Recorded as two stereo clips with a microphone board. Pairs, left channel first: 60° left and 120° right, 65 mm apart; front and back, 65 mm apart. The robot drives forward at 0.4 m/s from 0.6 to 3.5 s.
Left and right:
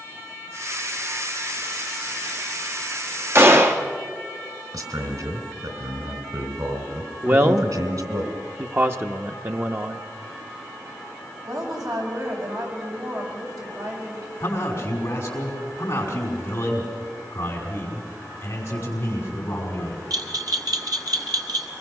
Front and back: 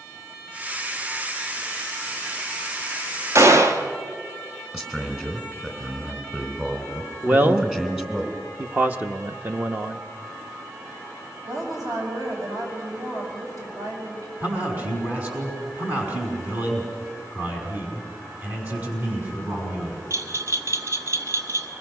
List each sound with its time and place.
3.4 s a gunshot: 160° right, 1.2 m
4.7 s a man speaking: 100° right, 3 m
7.2 s a man speaking: 135° right, 0.8 m
11.4 s a woman speaking: 155° right, 5.5 m
14.4 s a man speaking: 115° left, 5.5 m
20.1 s a bell: 135° right, 1.4 m